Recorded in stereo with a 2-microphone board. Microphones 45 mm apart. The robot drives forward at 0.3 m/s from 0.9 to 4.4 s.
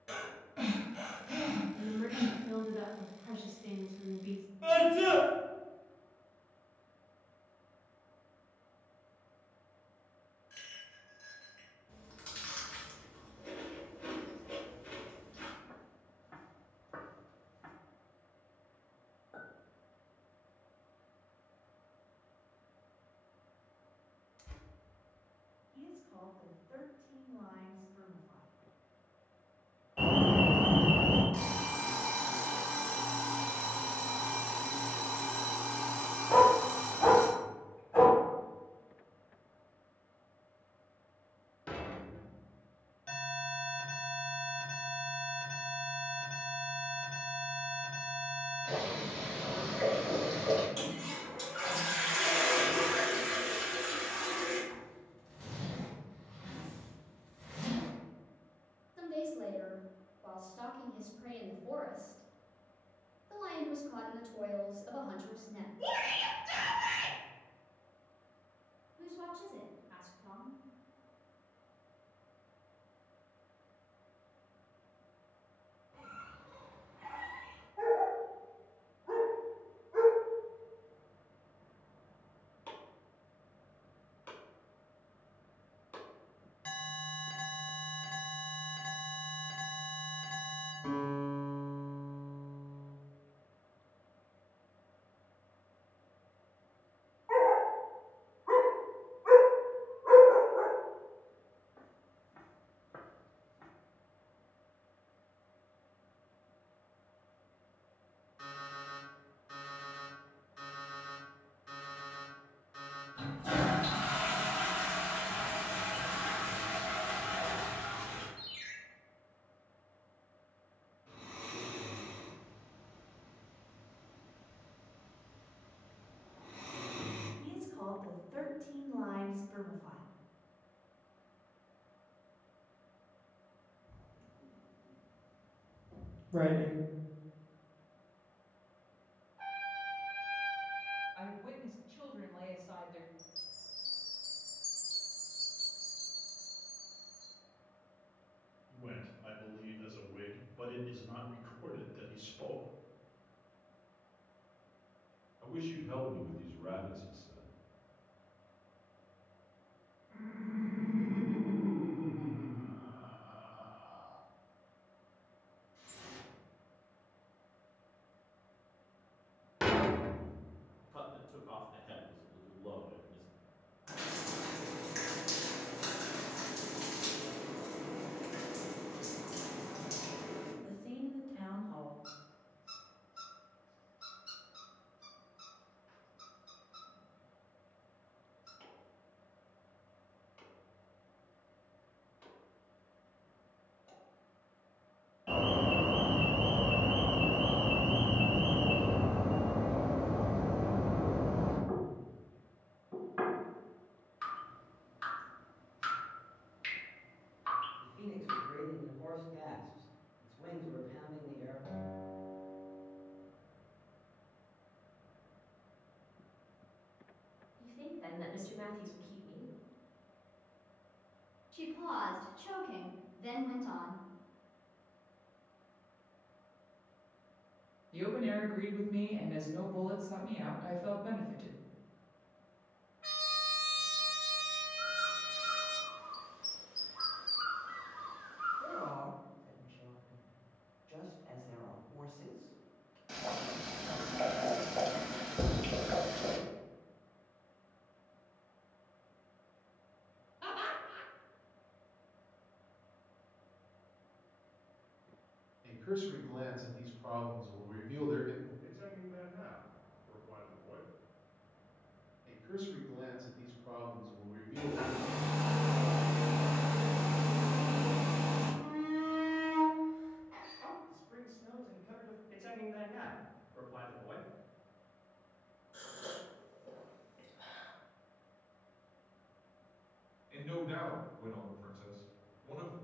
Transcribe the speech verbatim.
and the merchant filled it up with precious things from the beasts. Achoo! He is called the thirteen-line spermophile. Some days later, while stalking his prey in the forest, the lion was caught in the toils of a hunter's net. What are you doing? Whose watch is it? Asked Tom. He is called the thirteen-line spermophile. Writing. I have witnessed children lay aside their... He went, I believe, as a Whig, but it is not recorded that he spoke. I wish you'd help me with these rabbits, he said. Cut that took off the head was a little low. It missed. The scene in the town hall. The phoenix was breathing in hoarse gasps. Its wings were pounding the air. You think, then, that Mister Matthews will keep me? She paused, choking, then went on. The open air agreed with me, and as no bullets sought me out, I felt benefited. There are, said Michelle, just as there are horses. A cursory glance at these problems will reveal their import. It's hanging there now, replied the boy. A cursory glance at these problems will reveal their The spring snows and covered with... It's hanging there now, replied the boy. And no doubt, went on the princess, one of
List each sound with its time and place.
0.1 s breathing: centre (ahead or behind), 0.9 m
1.7 s a woman speaking: 40° left (ahead or behind), 1.6 m; by 4.5 s 35° left (ahead or behind), 1.8 m
4.6 s a scream: 15° left (ahead or behind), 1.0 m
10.5 s a clink: 65° left (ahead or behind), 1.3 m
11.9 s chewing: 30° left (ahead or behind), 0.7 m
15.7 s footsteps: 45° left (ahead or behind), 1.1 m; by 17.7 s 5° right (ahead or behind), 1.4 m
19.3 s a clink: 50° left (ahead or behind), 0.9 m
24.4 s tearing paper: 25° left (ahead or behind), 0.6 m
25.7 s a woman speaking: 25° right (ahead or behind), 1.6 m
30.0 s an alarm: 5° left (ahead or behind), 1.6 m
31.3 s an alarm clock: 25° left (ahead or behind), 0.7 m
36.3 s a dog barking: 45° left (ahead or behind), 1.1 m
41.7 s dishes clattering: 30° left (ahead or behind), 0.5 m
43.1 s an alarm: 30° left (ahead or behind), 1.0 m
48.7 s boiling: 5° left (ahead or behind), 1.7 m
50.8 s a toilet flushing: 5° left (ahead or behind), 1.3 m
54.7 s a zipper: 15° left (ahead or behind), 1.3 m
59.0 s a woman speaking: 20° left (ahead or behind), 0.9 m
65.8 s a shout: 20° left (ahead or behind), 1.4 m
69.0 s a woman speaking: 30° right (ahead or behind), 1.0 m
75.9 s a squeak: 25° right (ahead or behind), 1.3 m
77.8 s a dog barking: 5° left (ahead or behind), 1.6 m
82.7 s chopping: 45° left (ahead or behind), 0.9 m
86.7 s an alarm: 35° left (ahead or behind), 0.6 m
90.8 s a guitar: 10° left (ahead or behind), 1.9 m
97.3 s a dog barking: 30° left (ahead or behind), 1.0 m
101.8 s footsteps: 70° left (ahead or behind), 1.1 m; by 103.7 s 5° left (ahead or behind), 0.8 m
108.4 s an alarm clock: 10° left (ahead or behind), 2.0 m
113.2 s a toilet flushing: 45° left (ahead or behind), 1.3 m
118.4 s a ringtone: 5° left (ahead or behind), 1.3 m
121.1 s snoring: 55° left (ahead or behind), 1.2 m
127.4 s a woman speaking: 10° left (ahead or behind), 1.1 m
133.9 s writing: 40° right (ahead or behind), 0.6 m
139.4 s a trumpet: centre (ahead or behind), 0.8 m
141.2 s a woman speaking: 10° left (ahead or behind), 1.0 m
143.2 s a chime: 20° left (ahead or behind), 1.6 m
148.7 s a man speaking: 20° right (ahead or behind), 1.6 m
155.4 s a man speaking: 20° left (ahead or behind), 1.3 m
160.1 s laughter: 50° left (ahead or behind), 1.7 m
165.8 s dripping: 80° left, 0.9 m
169.6 s dishes clattering: 5° right (ahead or behind), 0.5 m
170.9 s a man speaking: 20° left (ahead or behind), 0.9 m
173.9 s dripping: centre (ahead or behind), 2.0 m
180.6 s a woman speaking: 20° left (ahead or behind), 1.6 m
182.0 s a squeak: 15° right (ahead or behind), 1.0 m
188.6 s chopping: 40° left (ahead or behind), 1.9 m
195.3 s an alarm: 10° left (ahead or behind), 1.4 m
201.7 s knocking: 35° right (ahead or behind), 1.5 m
204.2 s dripping: 15° left (ahead or behind), 1.9 m
207.8 s a man speaking: 5° left (ahead or behind), 1.9 m
211.7 s a guitar: 35° left (ahead or behind), 0.6 m
217.6 s a woman speaking: 35° left (ahead or behind), 1.7 m
221.5 s a woman speaking: 30° left (ahead or behind), 1.3 m
227.9 s a woman speaking: 10° left (ahead or behind), 1.5 m
233.0 s a trumpet: 50° left (ahead or behind), 1.7 m
234.8 s a bird: 20° right (ahead or behind), 0.7 m
238.6 s a woman speaking: 40° left (ahead or behind), 1.7 m
243.1 s boiling: centre (ahead or behind), 0.7 m
245.4 s a thud: 5° left (ahead or behind), 0.6 m
250.4 s laughter: 15° left (ahead or behind), 1.0 m
255.6 s a man speaking: 30° right (ahead or behind), 0.9 m
258.6 s a man speaking: 45° right (ahead or behind), 1.2 m
262.3 s a man speaking: 20° right (ahead or behind), 1.3 m
264.6 s a hair dryer: 65° left (ahead or behind), 1.9 m
268.6 s a shout: 35° right (ahead or behind), 1.6 m
270.9 s a man speaking: 55° left (ahead or behind), 1.6 m
272.3 s a man speaking: 20° left (ahead or behind), 1.6 m
275.7 s a gasp: 55° left (ahead or behind), 1.1 m
280.3 s a man speaking: 20° right (ahead or behind), 1.4 m